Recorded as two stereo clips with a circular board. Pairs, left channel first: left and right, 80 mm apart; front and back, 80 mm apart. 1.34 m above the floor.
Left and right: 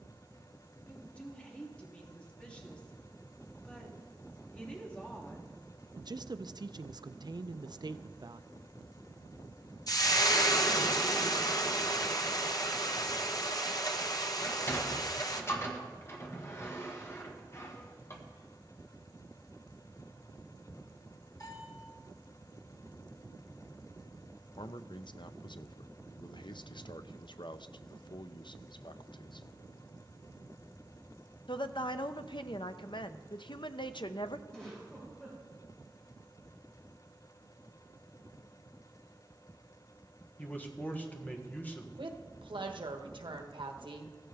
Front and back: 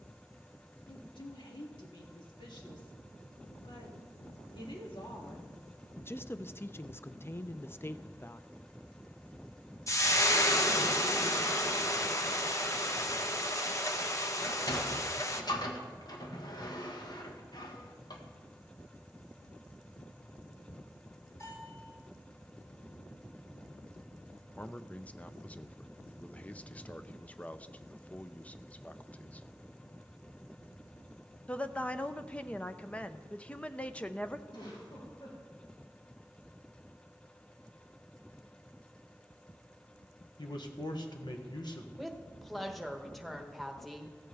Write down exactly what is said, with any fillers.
I do hate to be suspicious, but it is odd. The gist of his teaching is contained in the statement about him. Farmer Green's nap was over. With a hasty start, he was roused to the full use of his faculties. So that thine own opinion I commend, that human nature never... He was forced to make use of... With pleasure, returned Patsy.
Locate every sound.
0.9 s a woman speaking: 15° left, 2.5 m
6.0 s a woman speaking: 60° right, 0.5 m
9.9 s frying: 50° left, 1.0 m
14.4 s a sliding door: 30° left, 1.5 m
21.4 s a bell: 45° left, 7 m
24.6 s a man speaking: 70° left, 0.5 m
31.5 s a woman speaking: 75° left, 0.6 m
34.5 s a giggle: 5° left, 5 m
40.4 s a man speaking: 20° left, 1.5 m
42.0 s a woman speaking: 90° right, 1.3 m